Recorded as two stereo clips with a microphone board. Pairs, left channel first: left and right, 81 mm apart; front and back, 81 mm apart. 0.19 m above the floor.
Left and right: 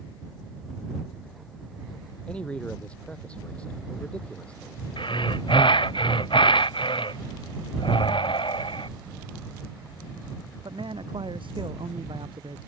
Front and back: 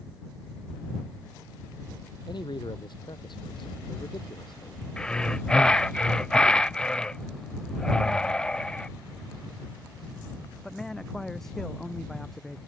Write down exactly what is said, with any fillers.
Any reader of this preface, for example, is ridiculous. But man acquires skill only by observation.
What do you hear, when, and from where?
2.3 s a man speaking: 15° left
5.0 s breathing: 80° left
10.6 s a man speaking: 85° right